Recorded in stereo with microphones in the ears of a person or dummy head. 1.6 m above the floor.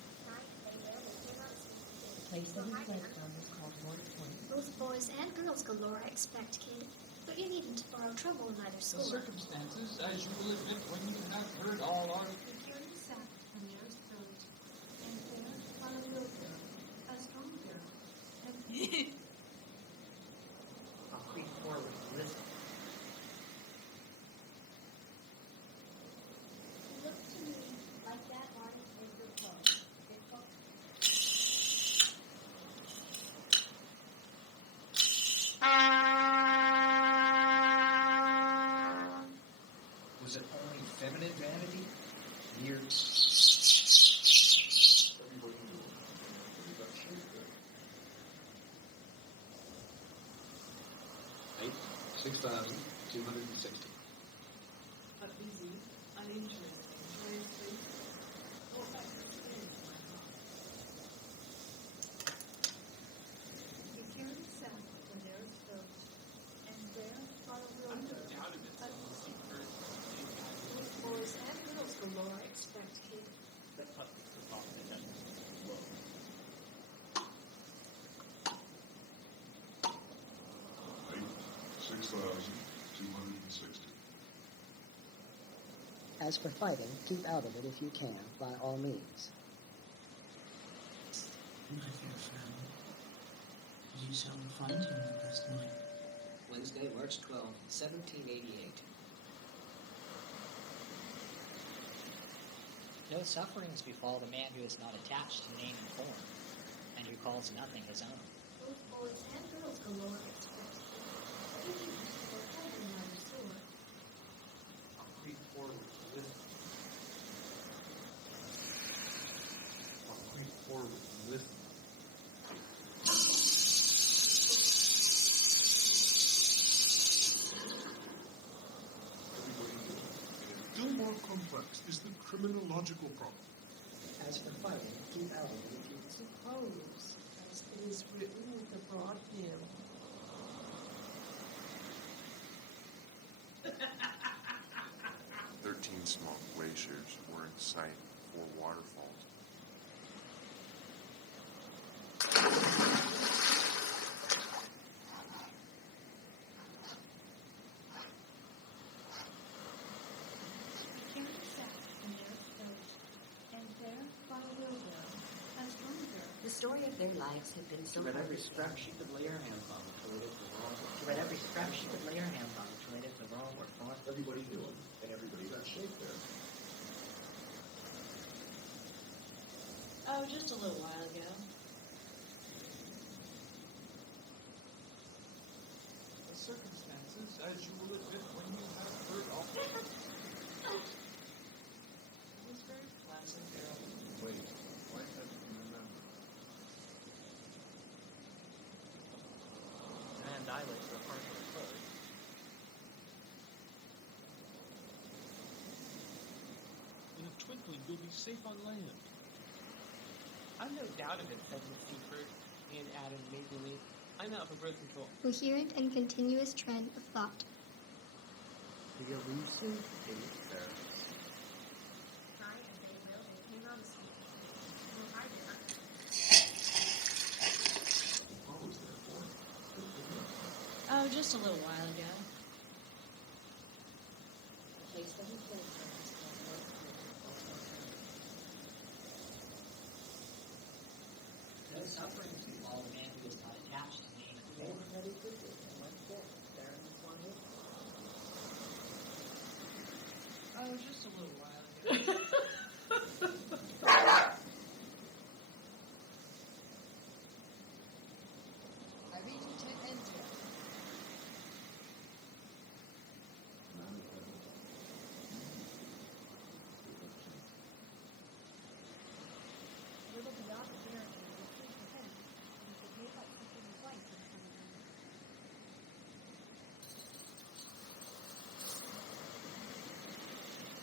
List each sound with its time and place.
0.2 s a woman speaking: 75° right (ahead or behind), 1.2 m
2.2 s a woman speaking: 30° left (ahead or behind), 1.3 m
4.5 s a woman speaking: 65° right (ahead or behind), 1.6 m
8.9 s a man speaking: 30° left (ahead or behind), 2 m
12.4 s a woman speaking: 70° right (ahead or behind), 2.5 m
18.7 s a giggle: 75° left (ahead or behind), 0.7 m
21.1 s a man speaking: 15° left (ahead or behind), 3.5 m
26.9 s a woman speaking: 60° left (ahead or behind), 1.6 m
29.4 s a camera shutter: 5° left (ahead or behind), 4 m
35.6 s a trumpet: 70° left (ahead or behind), 1.1 m
40.2 s a man speaking: 45° left (ahead or behind), 1.2 m
42.9 s a bird: 15° left (ahead or behind), 1.0 m
45.2 s a man speaking: 35° left (ahead or behind), 4.5 m
51.6 s a man speaking: 35° left (ahead or behind), 3.5 m
55.2 s a woman speaking: 15° left (ahead or behind), 5 m
62.0 s crushing: 80° right, 1.4 m
64.0 s a woman speaking: 10° right (ahead or behind), 3 m
67.9 s a man speaking: 25° left (ahead or behind), 7 m
70.6 s a woman speaking: 25° left (ahead or behind), 5.5 m
73.9 s a man speaking: 25° left (ahead or behind), 1.2 m
77.2 s a pop: 85° left, 1.0 m
81.1 s a man speaking: 35° left (ahead or behind), 5.5 m
86.2 s a man speaking: 25° left (ahead or behind), 0.5 m
91.1 s a woman speaking: 60° right (ahead or behind), 1.6 m
94.7 s a clink: 60° left (ahead or behind), 1.5 m
96.5 s a man speaking: 55° right (ahead or behind), 2 m
103.1 s a man speaking: 35° right (ahead or behind), 1.0 m
108.5 s a woman speaking: 40° left (ahead or behind), 5 m
115.0 s a man speaking: 25° left (ahead or behind), 5.5 m
118.5 s frying: 10° left (ahead or behind), 5 m
120.1 s a man speaking: 30° left (ahead or behind), 1.7 m
122.4 s a running tap: 30° left (ahead or behind), 4.5 m
129.3 s a man speaking: 50° left (ahead or behind), 1.6 m
130.8 s a man speaking: 60° right (ahead or behind), 1.1 m
134.2 s a man speaking: 40° right (ahead or behind), 2.5 m
136.1 s a woman speaking: 60° left (ahead or behind), 1.8 m
137.7 s a woman speaking: 80° right, 1.3 m
143.6 s laughter: 60° left (ahead or behind), 2 m
145.6 s a man speaking: 60° right (ahead or behind), 0.7 m
152.2 s a splash: 70° left (ahead or behind), 0.7 m
154.8 s a zipper: 20° left (ahead or behind), 7 m
160.9 s a woman speaking: 45° left (ahead or behind), 2 m
166.4 s a woman speaking: 75° left (ahead or behind), 1.2 m
167.9 s a man speaking: 30° right (ahead or behind), 2.5 m
171.0 s a man speaking: 5° right (ahead or behind), 2 m
174.1 s a man speaking: 20° left (ahead or behind), 7 m
180.0 s a woman speaking: 35° left (ahead or behind), 3 m
186.3 s a man speaking: 15° right (ahead or behind), 2.0 m
189.5 s a gasp: 35° left (ahead or behind), 3 m
192.3 s a woman speaking: 5° right (ahead or behind), 2.5 m
194.0 s a man speaking: 20° left (ahead or behind), 2.5 m
200.2 s a man speaking: 5° left (ahead or behind), 0.9 m
207.2 s a man speaking: 35° left (ahead or behind), 0.7 m
210.6 s a man speaking: 5° left (ahead or behind), 0.9 m
215.2 s a woman speaking: 80° left, 0.6 m
219.0 s a woman speaking: 10° right (ahead or behind), 0.9 m
222.4 s a woman speaking: 65° left (ahead or behind), 1.2 m
225.7 s a hiss: 70° right (ahead or behind), 1.5 m
228.3 s a man speaking: 40° left (ahead or behind), 5 m
230.9 s a woman speaking: 60° right (ahead or behind), 0.9 m
234.8 s a woman speaking: 30° left (ahead or behind), 3.5 m
241.7 s a man speaking: 35° left (ahead or behind), 7 m
244.5 s a man speaking: 20° left (ahead or behind), 5.5 m
250.5 s a woman speaking: 5° right (ahead or behind), 2.5 m
251.8 s a giggle: 30° left (ahead or behind), 0.8 m
253.8 s a dog barking: 25° left (ahead or behind), 2.5 m
259.1 s a woman speaking: 25° left (ahead or behind), 1.9 m
263.7 s a man speaking: 20° left (ahead or behind), 2.0 m
270.1 s a woman speaking: 5° right (ahead or behind), 1.6 m
276.8 s a dropped coin: 30° left (ahead or behind), 6 m